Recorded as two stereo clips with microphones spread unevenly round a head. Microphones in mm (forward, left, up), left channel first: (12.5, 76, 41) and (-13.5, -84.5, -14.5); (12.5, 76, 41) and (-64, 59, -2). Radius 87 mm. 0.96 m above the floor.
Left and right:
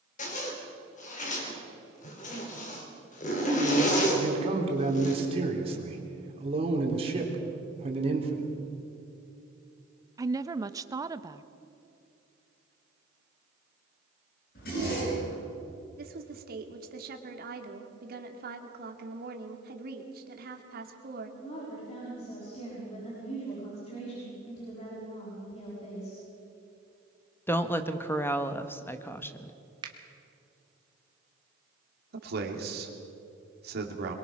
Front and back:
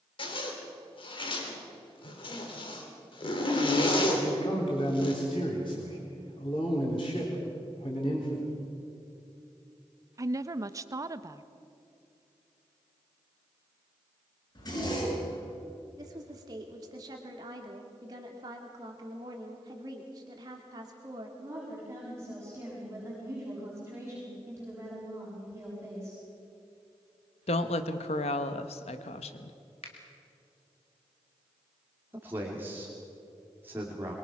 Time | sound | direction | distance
0.2 | a zipper | 30° left | 3.5 m
4.2 | a man speaking | 50° right | 3.5 m
10.2 | a woman speaking | 155° right | 0.8 m
14.6 | a zipper | 45° left | 9 m
16.0 | a woman speaking | 125° right | 2.5 m
21.4 | a woman speaking | 135° left | 7 m
27.5 | a woman speaking | 5° right | 1.1 m
29.8 | a finger snap | 40° right | 1.9 m
32.1 | a man speaking | 105° right | 3 m